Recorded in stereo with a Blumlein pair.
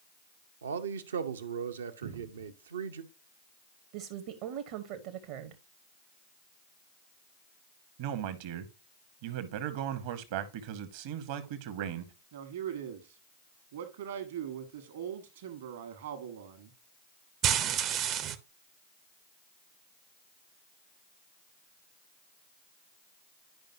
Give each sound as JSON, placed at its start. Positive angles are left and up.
{"t": 0.6, "sound": "a man speaking", "azimuth_deg": -65, "distance_m": 0.8}
{"t": 2.0, "sound": "a cupboard door", "azimuth_deg": -60, "distance_m": 1.1}
{"t": 3.9, "sound": "a woman speaking", "azimuth_deg": -45, "distance_m": 0.9}
{"t": 8.0, "sound": "a man speaking", "azimuth_deg": -50, "distance_m": 1.0}
{"t": 12.3, "sound": "a man speaking", "azimuth_deg": -60, "distance_m": 1.4}
{"t": 17.4, "sound": "frying", "azimuth_deg": -35, "distance_m": 0.6}